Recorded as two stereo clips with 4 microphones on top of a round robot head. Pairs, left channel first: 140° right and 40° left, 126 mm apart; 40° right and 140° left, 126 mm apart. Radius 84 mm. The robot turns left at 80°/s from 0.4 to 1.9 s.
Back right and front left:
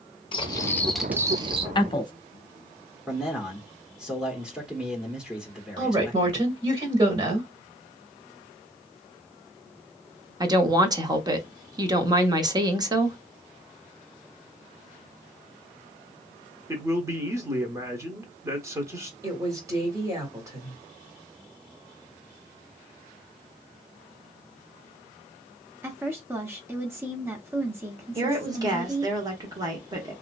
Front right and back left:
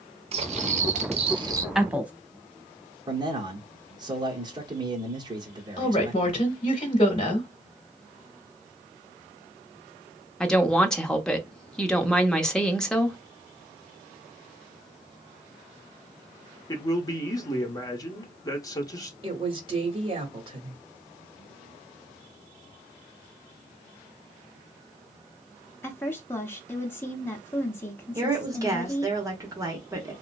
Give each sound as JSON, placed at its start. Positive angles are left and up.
{"t": 0.3, "sound": "cutlery clinking", "azimuth_deg": 175, "distance_m": 0.6}
{"t": 1.8, "sound": "a woman speaking", "azimuth_deg": -135, "distance_m": 0.9}
{"t": 3.1, "sound": "a man speaking", "azimuth_deg": 120, "distance_m": 1.1}
{"t": 5.8, "sound": "a woman speaking", "azimuth_deg": 0, "distance_m": 1.3}
{"t": 10.4, "sound": "a woman speaking", "azimuth_deg": 40, "distance_m": 0.9}
{"t": 16.7, "sound": "a man speaking", "azimuth_deg": -10, "distance_m": 1.0}
{"t": 19.2, "sound": "a woman speaking", "azimuth_deg": 100, "distance_m": 2.0}
{"t": 25.8, "sound": "a woman speaking", "azimuth_deg": 0, "distance_m": 0.8}
{"t": 28.1, "sound": "a woman speaking", "azimuth_deg": 85, "distance_m": 1.4}